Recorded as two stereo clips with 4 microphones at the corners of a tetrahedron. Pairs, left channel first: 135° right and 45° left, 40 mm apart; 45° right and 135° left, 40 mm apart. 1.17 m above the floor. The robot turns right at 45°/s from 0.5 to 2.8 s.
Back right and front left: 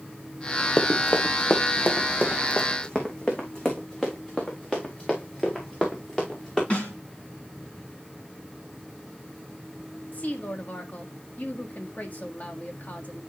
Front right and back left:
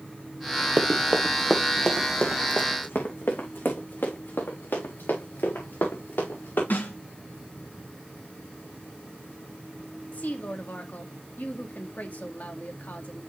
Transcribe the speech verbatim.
See, Lord of Arkle, you who can prate so loudly of Kazan,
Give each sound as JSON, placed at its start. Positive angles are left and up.
{"t": 0.8, "sound": "running footsteps", "azimuth_deg": 170, "distance_m": 1.7}
{"t": 6.7, "sound": "a snare drum", "azimuth_deg": -75, "distance_m": 3.5}
{"t": 10.1, "sound": "a woman speaking", "azimuth_deg": -90, "distance_m": 1.9}